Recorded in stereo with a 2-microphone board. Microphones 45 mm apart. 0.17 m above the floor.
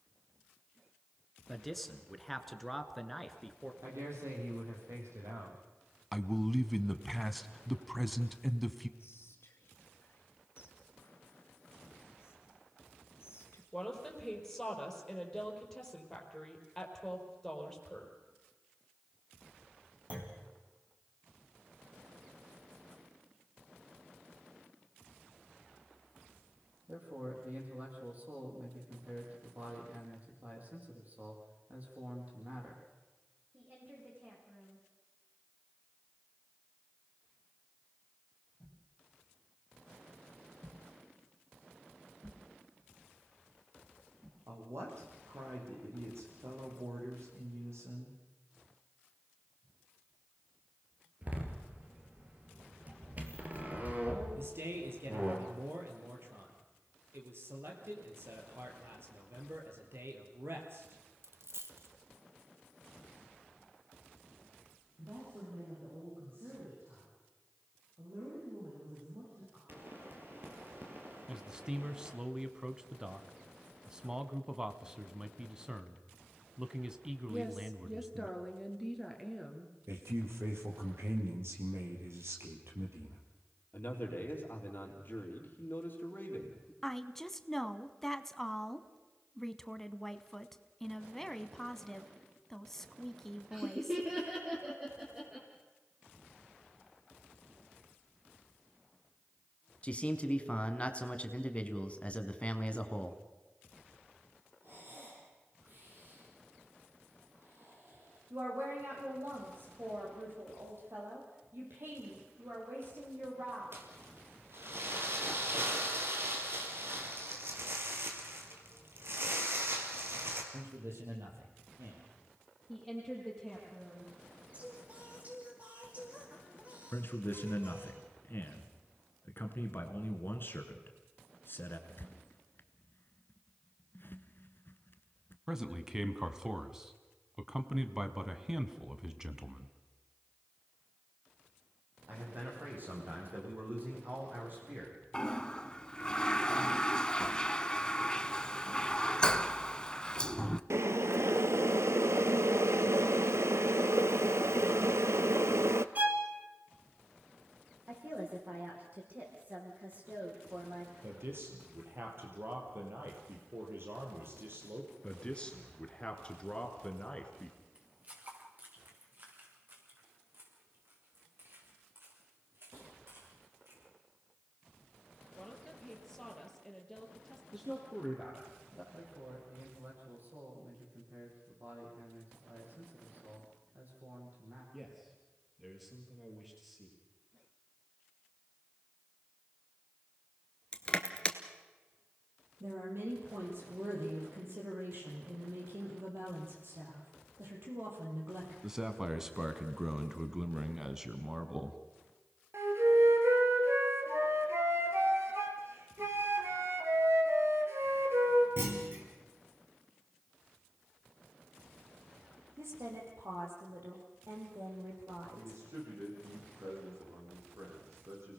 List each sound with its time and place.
1.5 s a man speaking: 5° left (ahead or behind), 1.7 m
3.8 s a man speaking: 75° right (ahead or behind), 6 m
6.1 s a man speaking: centre (ahead or behind), 1.1 m
9.0 s whispering: 60° left (ahead or behind), 2.5 m
13.7 s a woman speaking: 10° left (ahead or behind), 4.5 m
20.1 s a clunk: 30° right (ahead or behind), 3.5 m
26.9 s a man speaking: 35° right (ahead or behind), 7 m
33.5 s a woman speaking: 40° right (ahead or behind), 10 m
38.6 s a whoosh: 5° left (ahead or behind), 5 m
44.5 s a woman speaking: 75° right (ahead or behind), 7 m
51.2 s a door slam: 35° right (ahead or behind), 3 m
54.4 s a man speaking: 60° right (ahead or behind), 4 m
61.2 s a dropped coin: 65° right (ahead or behind), 1.6 m
65.0 s a woman speaking: 55° right (ahead or behind), 10 m
69.7 s a pop: 50° right (ahead or behind), 4.5 m
71.3 s a man speaking: 15° right (ahead or behind), 1.2 m
77.3 s a woman speaking: 5° right (ahead or behind), 3 m
79.9 s a man speaking: 60° right (ahead or behind), 4 m
83.7 s a man speaking: 45° left (ahead or behind), 4.5 m
86.8 s a woman speaking: 10° left (ahead or behind), 1.0 m
93.5 s laughter: 20° right (ahead or behind), 3.5 m
99.8 s a man speaking: 30° left (ahead or behind), 1.7 m
104.6 s breathing: 55° right (ahead or behind), 6.5 m
108.3 s a woman speaking: 55° right (ahead or behind), 7.5 m
113.7 s crumpling: 55° right (ahead or behind), 3 m
120.5 s a man speaking: 65° right (ahead or behind), 5.5 m
122.7 s a woman speaking: 10° right (ahead or behind), 6 m
124.5 s singing: 35° right (ahead or behind), 6.5 m
126.9 s a man speaking: 50° left (ahead or behind), 2.5 m
131.9 s a squeak: 50° left (ahead or behind), 0.9 m
135.5 s a man speaking: 10° right (ahead or behind), 1.4 m
142.1 s a man speaking: 45° right (ahead or behind), 7.5 m
145.1 s a toilet flushing: 20° left (ahead or behind), 0.7 m
150.7 s boiling: 80° right, 0.7 m
155.9 s a violin: 40° right (ahead or behind), 2.5 m
157.9 s a woman speaking: 40° right (ahead or behind), 7 m
161.0 s a man speaking: 55° right (ahead or behind), 3.5 m
165.0 s a man speaking: 25° left (ahead or behind), 2 m
167.8 s footsteps: 25° right (ahead or behind), 4 m; by 173.7 s 60° right (ahead or behind), 11.5 m
172.7 s tapping: 80° right, 9 m
175.3 s a woman speaking: 5° left (ahead or behind), 3.5 m
177.5 s a man speaking: 15° right (ahead or behind), 4 m
178.9 s a man speaking: 50° right (ahead or behind), 9 m
184.7 s a man speaking: centre (ahead or behind), 4.5 m
190.7 s crushing: 20° left (ahead or behind), 1.6 m
192.6 s a woman speaking: 55° right (ahead or behind), 6.5 m
198.6 s a man speaking: 10° right (ahead or behind), 1.2 m
202.5 s a flute: 70° right (ahead or behind), 3 m
208.6 s a clunk: 55° right (ahead or behind), 4.5 m
212.6 s a woman speaking: 70° right (ahead or behind), 6.5 m
215.4 s a man speaking: 75° right (ahead or behind), 9 m